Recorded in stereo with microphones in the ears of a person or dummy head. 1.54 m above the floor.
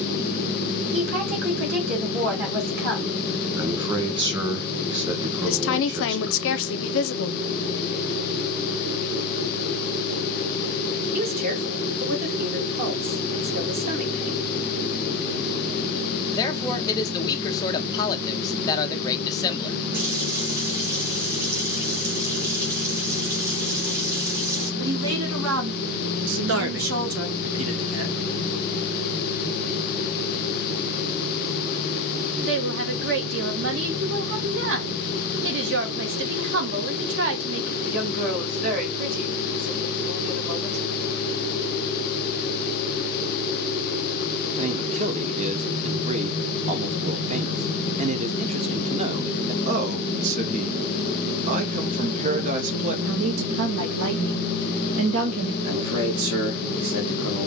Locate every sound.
0.9 s a woman speaking: 65° right (ahead or behind), 3 m
3.6 s a man speaking: 30° right (ahead or behind), 1.6 m
5.4 s a woman speaking: 75° left (ahead or behind), 0.6 m
11.1 s a woman speaking: 55° right (ahead or behind), 1.0 m
16.3 s a man speaking: 30° left (ahead or behind), 0.8 m
19.9 s a running tap: 60° right (ahead or behind), 2 m
24.8 s a woman speaking: 85° right, 1.9 m
26.3 s a man speaking: 70° right (ahead or behind), 1.1 m
32.4 s a woman speaking: 70° right (ahead or behind), 1.1 m
37.8 s a woman speaking: 55° right (ahead or behind), 2.5 m
44.6 s a man speaking: 40° right (ahead or behind), 0.6 m
49.6 s a man speaking: 35° right (ahead or behind), 0.6 m
53.0 s a woman speaking: 70° right (ahead or behind), 0.7 m
55.6 s a man speaking: 80° right, 1.2 m